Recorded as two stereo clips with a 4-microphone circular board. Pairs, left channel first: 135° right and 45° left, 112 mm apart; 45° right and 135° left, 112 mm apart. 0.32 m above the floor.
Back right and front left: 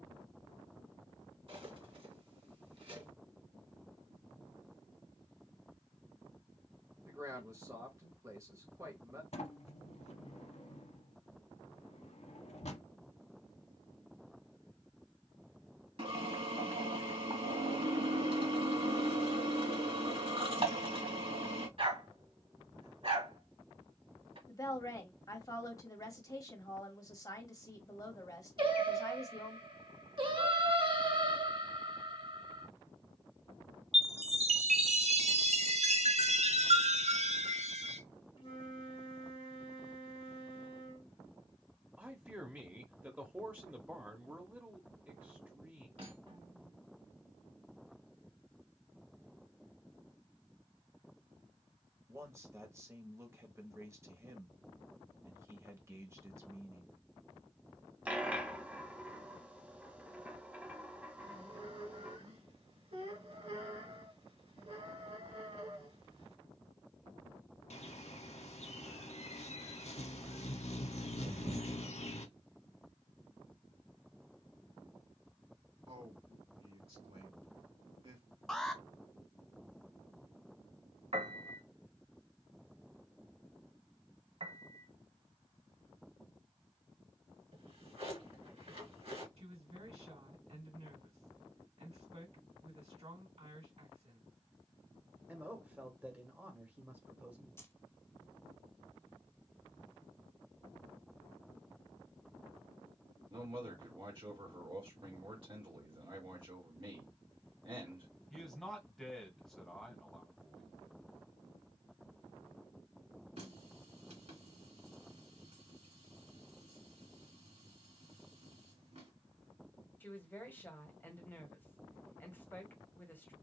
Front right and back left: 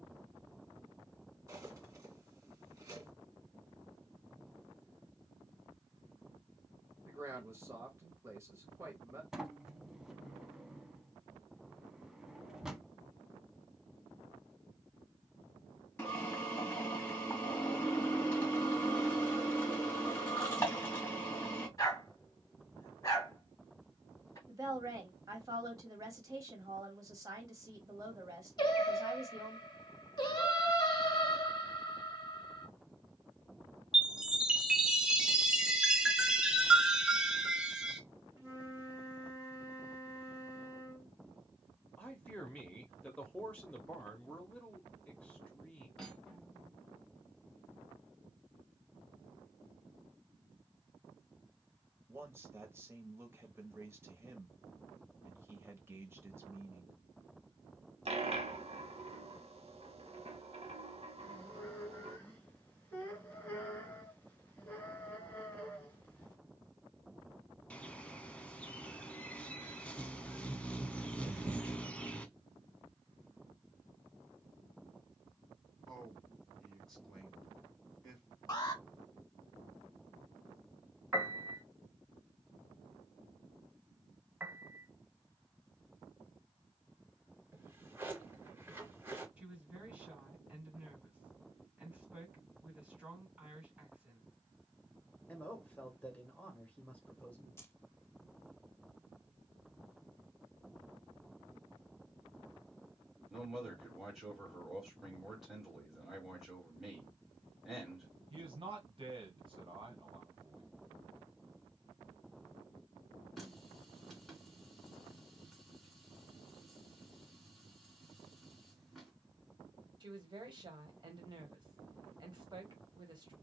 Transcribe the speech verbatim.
The ground was soft in places, quite muddy. The bell rang. I followed to the recitation hall and was assigned a seat below the rest because I was the only... I fear me that the horse and the barn were a little extreme. Once that same look had been raised to him, and he had gauged its meaning. Oh, he exclaimed, if... She was very shy and nervous, and spoke with a strong Irish accent. M O felt that in honor he must propose... No mother could watch over her offspring more tenderly than I watch over me, and... He is not dead, said I, aloud. She was very shy and nervous, and spoke with a strong...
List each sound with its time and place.
1.5 s cutlery clinking: 75° left, 2 m
7.0 s a man speaking: 90° left, 1.0 m
9.3 s a sliding door: 140° right, 0.7 m
16.0 s a drill: 25° left, 2.5 m
21.8 s a dog barking: 15° left, 1.5 m
24.5 s a woman speaking: straight behind, 1.6 m
28.6 s singing: 5° left, 0.9 m
33.9 s a chime: 50° left, 0.7 m
38.4 s a flute: 160° right, 1.6 m
42.0 s a man speaking: 5° left, 0.8 m
46.0 s cutlery clinking: 40° left, 2.0 m
52.1 s a man speaking: 90° left, 1.1 m
58.0 s a dropped coin: 120° left, 1.0 m
61.2 s a squeak: 30° left, 1.7 m
67.7 s a bird: 125° right, 0.7 m
71.3 s a thud: 55° left, 1.0 m
75.9 s a man speaking: 40° left, 2.5 m
78.5 s an alarm: 50° right, 1.2 m
81.1 s a piano: 60° left, 1.5 m
84.4 s a piano: 65° left, 0.6 m
87.5 s a drawer: 65° left, 2.5 m
89.4 s a woman speaking: 60° left, 3 m
95.3 s a man speaking: 5° left, 1.2 m
97.6 s keys jangling: 90° right, 0.7 m
103.3 s a man speaking: 50° left, 2.0 m
108.3 s a man speaking: 140° left, 1.6 m
113.4 s a running tap: 45° left, 2 m
120.0 s a woman speaking: 160° left, 1.5 m